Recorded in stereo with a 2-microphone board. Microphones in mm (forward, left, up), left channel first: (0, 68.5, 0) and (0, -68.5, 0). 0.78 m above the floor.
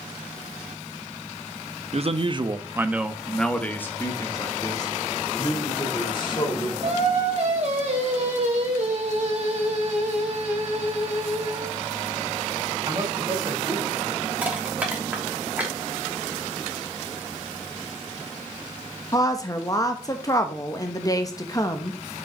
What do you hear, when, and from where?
1.9 s a man speaking: 50° right (ahead or behind), 0.7 m; by 6.7 s 35° left (ahead or behind), 2.5 m
6.8 s singing: 50° right (ahead or behind), 1.8 m
12.8 s a man speaking: 30° right (ahead or behind), 4 m
14.4 s crushing: 10° right (ahead or behind), 2.5 m
19.1 s a woman speaking: 25° left (ahead or behind), 0.8 m